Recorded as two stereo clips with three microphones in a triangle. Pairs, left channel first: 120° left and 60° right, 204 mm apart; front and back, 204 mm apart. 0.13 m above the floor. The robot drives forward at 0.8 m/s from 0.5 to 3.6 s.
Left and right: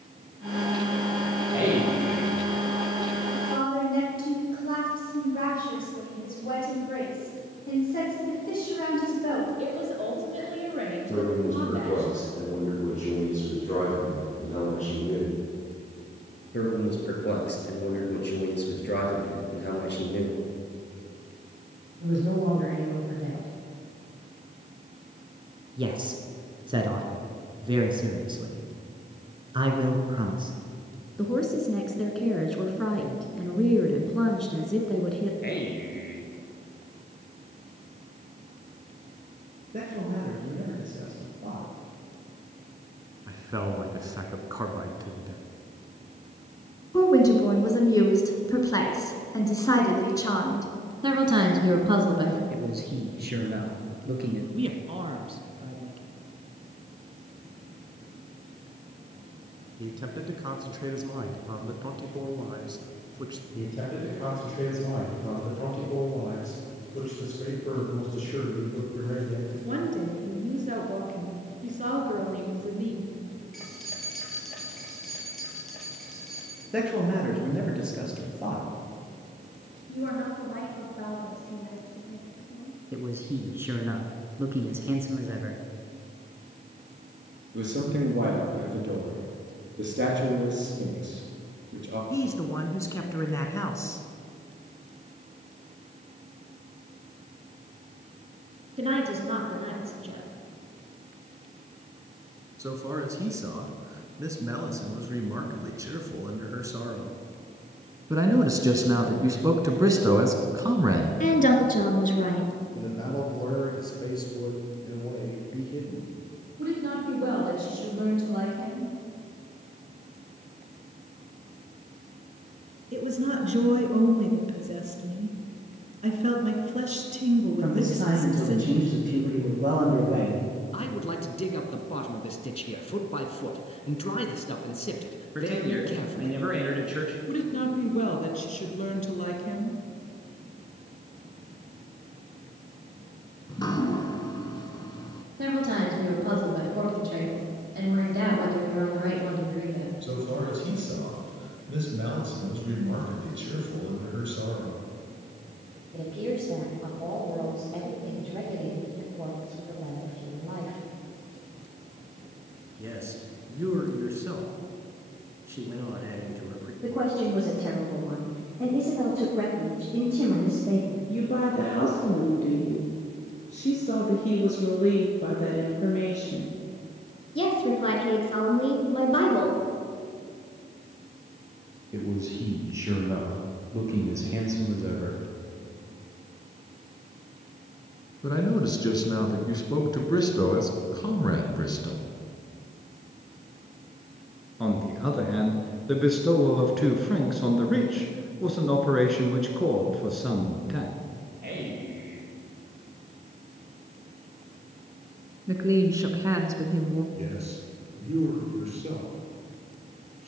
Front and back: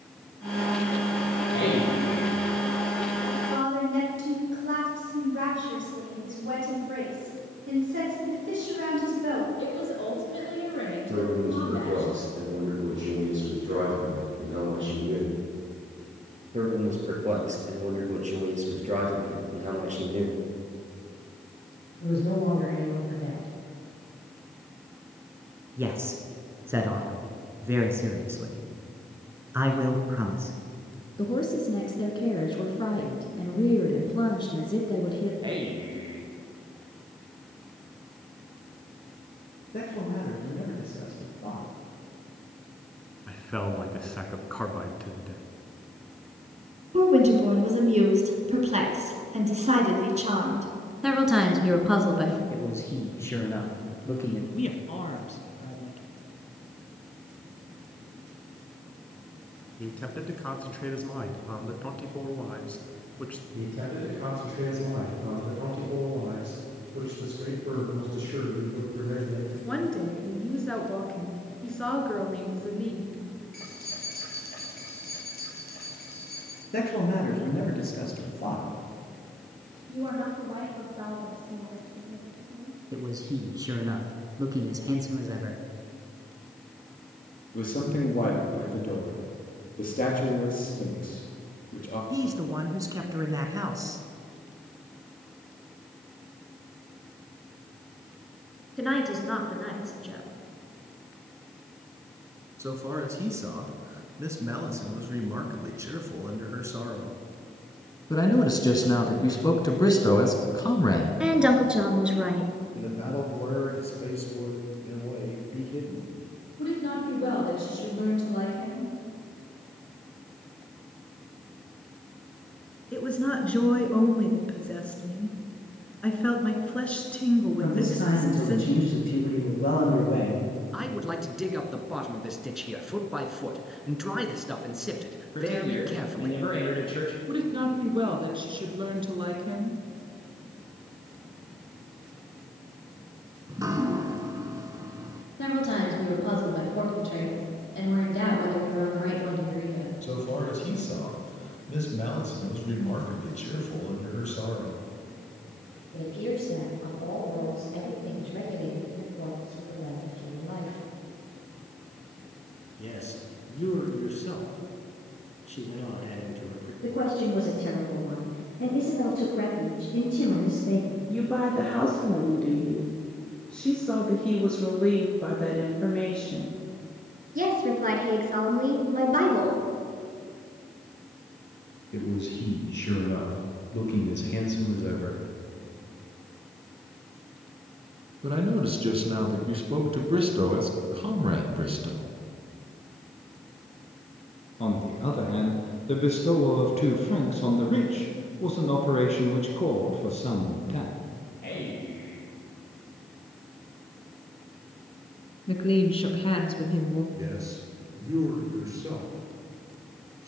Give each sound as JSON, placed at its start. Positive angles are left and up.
{"t": 1.5, "sound": "a man speaking", "azimuth_deg": 20, "distance_m": 5.0}
{"t": 3.3, "sound": "a woman speaking", "azimuth_deg": 165, "distance_m": 5.0}
{"t": 9.6, "sound": "a woman speaking", "azimuth_deg": -5, "distance_m": 4.0}
{"t": 11.1, "sound": "a man speaking", "azimuth_deg": 170, "distance_m": 5.0}
{"t": 16.5, "sound": "a man speaking", "azimuth_deg": 135, "distance_m": 2.5}
{"t": 22.0, "sound": "a man speaking", "azimuth_deg": -30, "distance_m": 5.0}
{"t": 25.8, "sound": "a man speaking", "azimuth_deg": -110, "distance_m": 1.5}
{"t": 31.2, "sound": "a woman speaking", "azimuth_deg": 35, "distance_m": 1.4}
{"t": 35.4, "sound": "a man speaking", "azimuth_deg": 120, "distance_m": 2.0}
{"t": 39.7, "sound": "a man speaking", "azimuth_deg": -25, "distance_m": 1.8}
{"t": 43.3, "sound": "a man speaking", "azimuth_deg": -75, "distance_m": 1.0}
{"t": 46.9, "sound": "a woman speaking", "azimuth_deg": 180, "distance_m": 1.7}
{"t": 51.0, "sound": "a woman speaking", "azimuth_deg": -95, "distance_m": 1.6}
{"t": 52.5, "sound": "a man speaking", "azimuth_deg": -75, "distance_m": 2.0}
{"t": 54.5, "sound": "a man speaking", "azimuth_deg": -20, "distance_m": 1.2}
{"t": 59.8, "sound": "a man speaking", "azimuth_deg": -75, "distance_m": 1.2}
{"t": 63.5, "sound": "a man speaking", "azimuth_deg": 170, "distance_m": 4.0}
{"t": 69.7, "sound": "a woman speaking", "azimuth_deg": -85, "distance_m": 1.9}
{"t": 73.5, "sound": "keys jangling", "azimuth_deg": 30, "distance_m": 2.5}
{"t": 76.7, "sound": "a man speaking", "azimuth_deg": 25, "distance_m": 2.0}
{"t": 79.9, "sound": "a woman speaking", "azimuth_deg": 120, "distance_m": 2.0}
{"t": 82.9, "sound": "a man speaking", "azimuth_deg": -125, "distance_m": 1.2}
{"t": 87.5, "sound": "a man speaking", "azimuth_deg": -45, "distance_m": 3.0}
{"t": 92.1, "sound": "a man speaking", "azimuth_deg": 160, "distance_m": 1.1}
{"t": 98.8, "sound": "a woman speaking", "azimuth_deg": -90, "distance_m": 2.0}
{"t": 102.6, "sound": "a man speaking", "azimuth_deg": -120, "distance_m": 1.5}
{"t": 108.1, "sound": "a man speaking", "azimuth_deg": -25, "distance_m": 1.3}
{"t": 111.2, "sound": "a woman speaking", "azimuth_deg": 95, "distance_m": 1.4}
{"t": 112.7, "sound": "a man speaking", "azimuth_deg": 55, "distance_m": 2.5}
{"t": 116.6, "sound": "a woman speaking", "azimuth_deg": -20, "distance_m": 5.0}
{"t": 122.9, "sound": "a woman speaking", "azimuth_deg": -80, "distance_m": 1.5}
{"t": 127.6, "sound": "a man speaking", "azimuth_deg": -10, "distance_m": 5.0}
{"t": 130.7, "sound": "a man speaking", "azimuth_deg": 95, "distance_m": 1.2}
{"t": 135.3, "sound": "a man speaking", "azimuth_deg": 20, "distance_m": 1.5}
{"t": 137.3, "sound": "a woman speaking", "azimuth_deg": 130, "distance_m": 1.5}
{"t": 143.5, "sound": "dripping", "azimuth_deg": 140, "distance_m": 0.8}
{"t": 145.4, "sound": "a woman speaking", "azimuth_deg": -20, "distance_m": 5.0}
{"t": 150.0, "sound": "a man speaking", "azimuth_deg": -55, "distance_m": 3.5}
{"t": 155.9, "sound": "a woman speaking", "azimuth_deg": 10, "distance_m": 6.0}
{"t": 162.8, "sound": "a man speaking", "azimuth_deg": 5, "distance_m": 1.9}
{"t": 166.8, "sound": "a woman speaking", "azimuth_deg": 20, "distance_m": 5.0}
{"t": 171.1, "sound": "a woman speaking", "azimuth_deg": 85, "distance_m": 1.8}
{"t": 177.3, "sound": "a woman speaking", "azimuth_deg": 170, "distance_m": 2.0}
{"t": 181.9, "sound": "a man speaking", "azimuth_deg": 15, "distance_m": 3.0}
{"t": 188.2, "sound": "a man speaking", "azimuth_deg": 165, "distance_m": 1.4}
{"t": 194.6, "sound": "a man speaking", "azimuth_deg": 30, "distance_m": 1.3}
{"t": 201.4, "sound": "a man speaking", "azimuth_deg": -25, "distance_m": 4.0}
{"t": 205.5, "sound": "a woman speaking", "azimuth_deg": -5, "distance_m": 1.2}
{"t": 207.1, "sound": "a man speaking", "azimuth_deg": -110, "distance_m": 3.0}